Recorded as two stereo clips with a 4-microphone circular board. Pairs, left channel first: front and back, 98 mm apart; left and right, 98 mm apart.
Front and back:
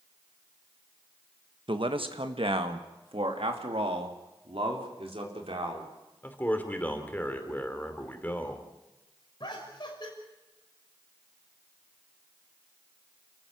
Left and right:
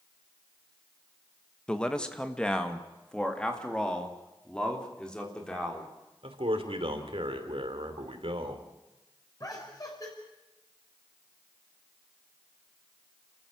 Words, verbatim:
So let us come down, for after all, love is of the valley. Of course, we don't carry it wherever we go.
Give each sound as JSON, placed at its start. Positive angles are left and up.
{"t": 1.7, "sound": "a man speaking", "azimuth_deg": 170, "distance_m": 1.2}
{"t": 6.2, "sound": "a man speaking", "azimuth_deg": -75, "distance_m": 2.5}
{"t": 9.4, "sound": "laughter", "azimuth_deg": 40, "distance_m": 6.0}